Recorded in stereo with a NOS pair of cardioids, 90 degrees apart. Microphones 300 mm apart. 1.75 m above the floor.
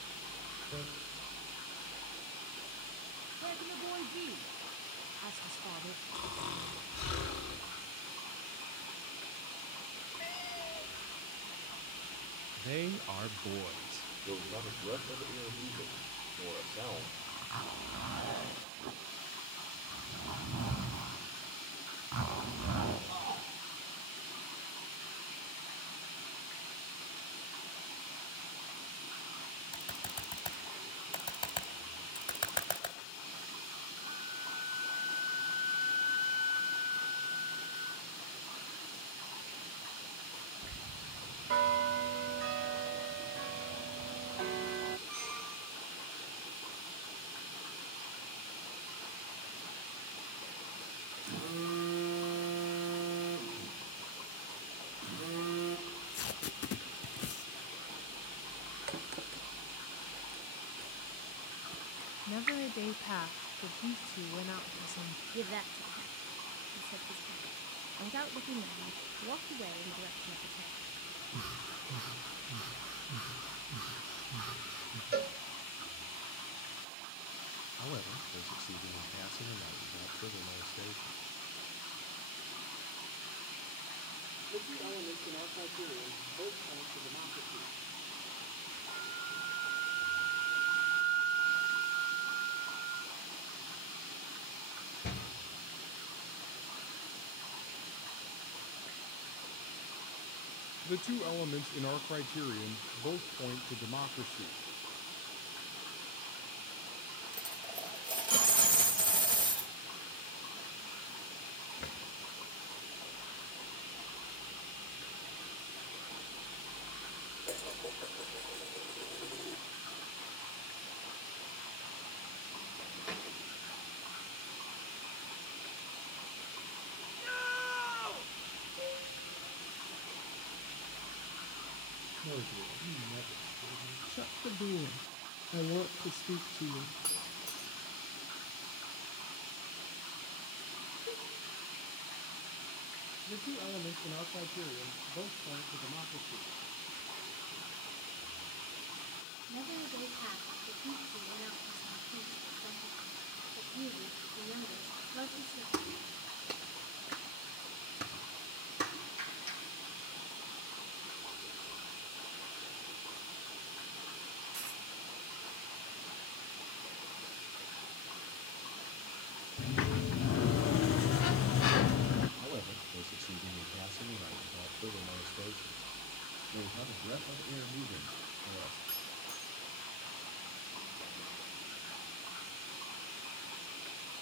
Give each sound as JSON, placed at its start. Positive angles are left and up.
{"t": 0.7, "sound": "a bicycle bell", "azimuth_deg": -15, "distance_m": 6.5}
{"t": 3.4, "sound": "a woman speaking", "azimuth_deg": -55, "distance_m": 1.2}
{"t": 6.1, "sound": "snoring", "azimuth_deg": 65, "distance_m": 3.0}
{"t": 10.1, "sound": "a cat meowing", "azimuth_deg": 25, "distance_m": 3.5}
{"t": 12.6, "sound": "a man speaking", "azimuth_deg": -70, "distance_m": 0.6}
{"t": 14.2, "sound": "a man speaking", "azimuth_deg": -15, "distance_m": 5.0}
{"t": 17.3, "sound": "a zipper", "azimuth_deg": -65, "distance_m": 3.5}
{"t": 23.1, "sound": "a shout", "azimuth_deg": -40, "distance_m": 2.5}
{"t": 29.7, "sound": "typing on a keyboard", "azimuth_deg": 15, "distance_m": 4.0}
{"t": 34.0, "sound": "a flute", "azimuth_deg": 25, "distance_m": 0.7}
{"t": 40.6, "sound": "a bell", "azimuth_deg": -45, "distance_m": 0.7}
{"t": 45.1, "sound": "a squeak", "azimuth_deg": -10, "distance_m": 5.0}
{"t": 51.2, "sound": "a phone buzzing", "azimuth_deg": -65, "distance_m": 2.5}
{"t": 55.9, "sound": "tape being pulled", "azimuth_deg": 50, "distance_m": 0.8}
{"t": 58.9, "sound": "a crack", "azimuth_deg": -30, "distance_m": 1.5}
{"t": 62.3, "sound": "a woman speaking", "azimuth_deg": 60, "distance_m": 0.5}
{"t": 65.3, "sound": "a woman speaking", "azimuth_deg": -40, "distance_m": 0.6}
{"t": 71.3, "sound": "breathing", "azimuth_deg": -55, "distance_m": 4.5}
{"t": 75.1, "sound": "a cowbell", "azimuth_deg": -30, "distance_m": 1.4}
{"t": 77.8, "sound": "a man speaking", "azimuth_deg": 60, "distance_m": 1.2}
{"t": 84.5, "sound": "a man speaking", "azimuth_deg": -25, "distance_m": 5.5}
{"t": 88.9, "sound": "a flute", "azimuth_deg": -60, "distance_m": 3.5}
{"t": 95.0, "sound": "a door slam", "azimuth_deg": 35, "distance_m": 2.0}
{"t": 100.8, "sound": "a man speaking", "azimuth_deg": 35, "distance_m": 0.8}
{"t": 107.3, "sound": "a dropped coin", "azimuth_deg": -15, "distance_m": 4.5}
{"t": 111.8, "sound": "a drawer", "azimuth_deg": 40, "distance_m": 2.5}
{"t": 117.5, "sound": "dishes clattering", "azimuth_deg": 10, "distance_m": 3.0}
{"t": 123.1, "sound": "a thud", "azimuth_deg": -5, "distance_m": 4.0}
{"t": 127.2, "sound": "a scream", "azimuth_deg": 0, "distance_m": 2.5}
{"t": 128.8, "sound": "a piano", "azimuth_deg": -30, "distance_m": 3.0}
{"t": 132.2, "sound": "a man speaking", "azimuth_deg": -45, "distance_m": 1.8}
{"t": 134.1, "sound": "a woman speaking", "azimuth_deg": 35, "distance_m": 1.2}
{"t": 137.0, "sound": "breaking glass", "azimuth_deg": -10, "distance_m": 4.0}
{"t": 141.1, "sound": "a cowbell", "azimuth_deg": 60, "distance_m": 2.0}
{"t": 143.3, "sound": "a man speaking", "azimuth_deg": 15, "distance_m": 1.8}
{"t": 149.5, "sound": "a woman speaking", "azimuth_deg": -50, "distance_m": 5.0}
{"t": 155.7, "sound": "a clap", "azimuth_deg": -35, "distance_m": 5.5}
{"t": 159.2, "sound": "a clap", "azimuth_deg": -20, "distance_m": 4.5}
{"t": 164.5, "sound": "a dropped coin", "azimuth_deg": -65, "distance_m": 5.5}
{"t": 169.6, "sound": "a sliding door", "azimuth_deg": 45, "distance_m": 0.8}
{"t": 172.4, "sound": "a man speaking", "azimuth_deg": -20, "distance_m": 3.0}
{"t": 176.5, "sound": "a man speaking", "azimuth_deg": -45, "distance_m": 3.5}
{"t": 178.9, "sound": "breaking glass", "azimuth_deg": -45, "distance_m": 4.5}